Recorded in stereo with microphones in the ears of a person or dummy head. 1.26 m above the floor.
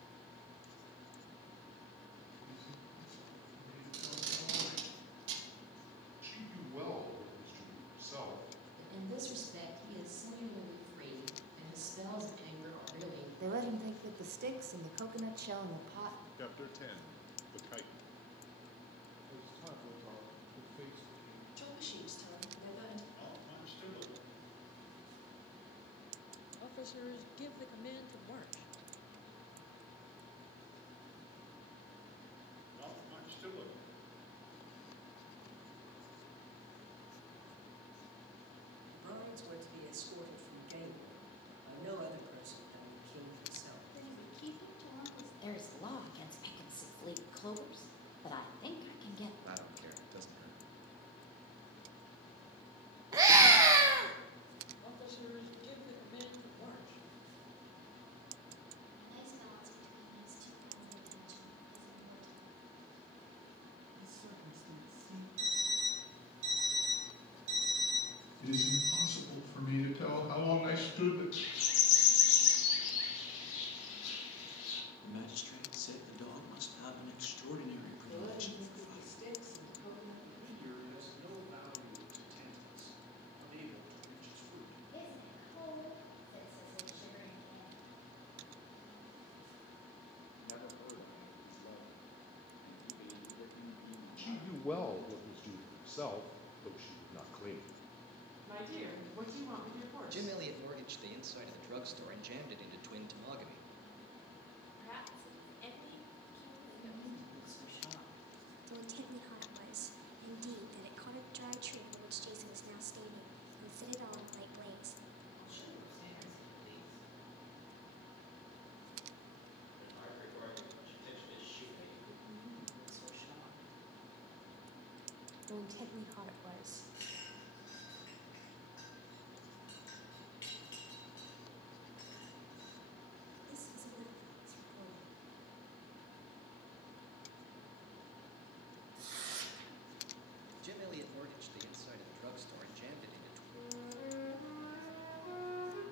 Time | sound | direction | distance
2.4 | a man speaking | 70° left (ahead or behind) | 4.5 m
3.9 | tape being pulled | 75° right (ahead or behind) | 1.4 m
6.2 | a man speaking | 15° right (ahead or behind) | 3 m
8.8 | a woman speaking | 65° right (ahead or behind) | 4 m
13.4 | a woman speaking | 55° right (ahead or behind) | 0.6 m
16.4 | a man speaking | 15° left (ahead or behind) | 0.6 m
19.3 | a man speaking | 10° right (ahead or behind) | 0.6 m
21.6 | a woman speaking | 70° left (ahead or behind) | 2 m
23.1 | a man speaking | 40° left (ahead or behind) | 4.5 m
26.6 | a man speaking | 45° left (ahead or behind) | 0.5 m
32.7 | a man speaking | 15° right (ahead or behind) | 2.5 m
38.9 | a man speaking | 70° right (ahead or behind) | 1.6 m
43.9 | a woman speaking | 65° left (ahead or behind) | 2.0 m
45.4 | a woman speaking | 25° left (ahead or behind) | 1.0 m
49.4 | a man speaking | 70° right (ahead or behind) | 0.8 m
53.1 | a scream | 25° right (ahead or behind) | 0.6 m
54.8 | a man speaking | 35° left (ahead or behind) | 2.5 m
59.0 | a woman speaking | 65° right (ahead or behind) | 3 m
64.0 | a man speaking | 45° right (ahead or behind) | 0.8 m
65.4 | an alarm clock | 65° right (ahead or behind) | 3 m
68.4 | a man speaking | 50° left (ahead or behind) | 4.5 m
71.3 | a bird | 80° left | 1.5 m
75.0 | a man speaking | 80° left | 1.2 m
78.1 | a woman speaking | 45° left (ahead or behind) | 3 m
80.2 | a man speaking | 45° right (ahead or behind) | 1.9 m
84.9 | a woman speaking | 30° left (ahead or behind) | 1.6 m
90.4 | a man speaking | 55° left (ahead or behind) | 0.7 m
94.2 | a man speaking | 10° left (ahead or behind) | 0.5 m
98.5 | a woman speaking | 15° right (ahead or behind) | 1.6 m
100.1 | a man speaking | 55° right (ahead or behind) | 0.9 m
104.8 | a woman speaking | 10° left (ahead or behind) | 1.8 m
106.7 | a woman speaking | 20° left (ahead or behind) | 1.5 m
108.7 | a woman speaking | 50° right (ahead or behind) | 0.8 m
115.4 | a man speaking | 40° left (ahead or behind) | 3 m
119.8 | a man speaking | 70° left (ahead or behind) | 4.5 m
122.1 | a woman speaking | 20° right (ahead or behind) | 1.2 m
125.5 | a woman speaking | 15° right (ahead or behind) | 0.6 m
126.9 | a clink | 25° left (ahead or behind) | 1.9 m
133.5 | a woman speaking | 50° right (ahead or behind) | 1.2 m
138.9 | tearing paper | 55° right (ahead or behind) | 1.6 m
140.6 | a man speaking | 50° right (ahead or behind) | 0.7 m
143.5 | a flute | 40° left (ahead or behind) | 1.7 m